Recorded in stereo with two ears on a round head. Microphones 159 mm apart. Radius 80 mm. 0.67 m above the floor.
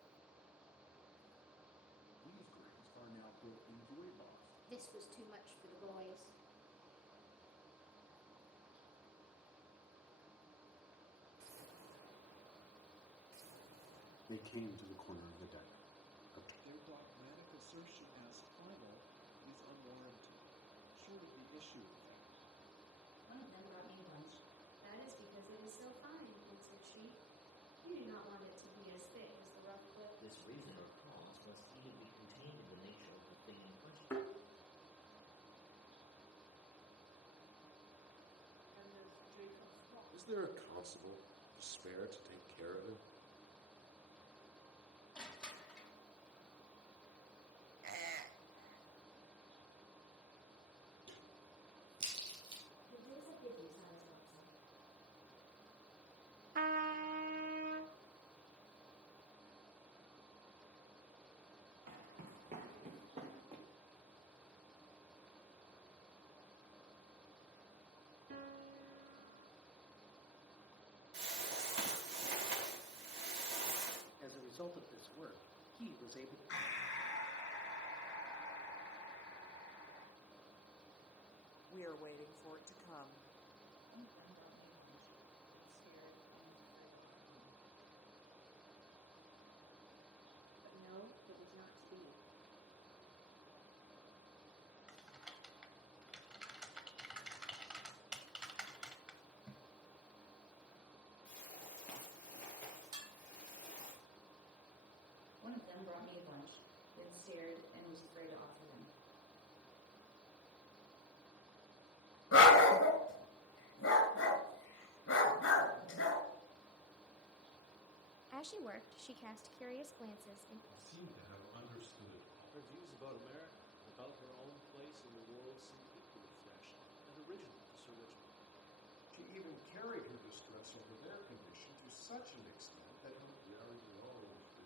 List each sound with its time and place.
2.2 s a man speaking: 30° left (ahead or behind), 1.4 m
4.7 s a woman speaking: 5° right (ahead or behind), 1.7 m
11.4 s an explosion: 55° right (ahead or behind), 3 m
14.3 s a man speaking: 25° left (ahead or behind), 1.4 m
16.6 s a man speaking: 35° right (ahead or behind), 1.1 m
23.3 s a woman speaking: 40° left (ahead or behind), 7.5 m
24.8 s a woman speaking: 65° right (ahead or behind), 3.5 m
30.2 s a man speaking: 45° left (ahead or behind), 2 m
34.1 s a thud: 10° left (ahead or behind), 3 m
38.7 s a woman speaking: 50° right (ahead or behind), 3.5 m
40.1 s a man speaking: 60° right (ahead or behind), 1.3 m
45.1 s crushing: 5° left (ahead or behind), 1.6 m
47.8 s a squeak: 55° right (ahead or behind), 0.9 m
51.1 s a crack: 25° right (ahead or behind), 4 m
52.9 s a woman speaking: 20° left (ahead or behind), 5.5 m
56.5 s a trumpet: 50° right (ahead or behind), 0.7 m
61.9 s footsteps: 55° right (ahead or behind), 2.5 m; by 63.6 s 35° right (ahead or behind), 3 m
68.3 s a piano: 50° right (ahead or behind), 1.7 m
71.1 s a whoosh: 65° right (ahead or behind), 6 m
74.2 s a man speaking: 5° left (ahead or behind), 1.4 m
76.5 s breathing: 70° left (ahead or behind), 3 m
81.7 s a woman speaking: 15° left (ahead or behind), 0.6 m
83.9 s a woman speaking: 55° right (ahead or behind), 3 m
90.6 s a woman speaking: 55° right (ahead or behind), 1.1 m
94.9 s typing on a keyboard: 5° right (ahead or behind), 1.0 m
101.2 s a whoosh: 10° left (ahead or behind), 5 m
102.9 s dishes clattering: 25° right (ahead or behind), 2 m
105.4 s a woman speaking: 25° right (ahead or behind), 3 m
112.3 s a dog barking: 75° left (ahead or behind), 2 m
118.3 s a woman speaking: centre (ahead or behind), 0.7 m
120.7 s a man speaking: 65° right (ahead or behind), 6 m
122.5 s a man speaking: centre (ahead or behind), 1.4 m
129.1 s a man speaking: 50° left (ahead or behind), 1.6 m
133.4 s a man speaking: 75° right (ahead or behind), 2 m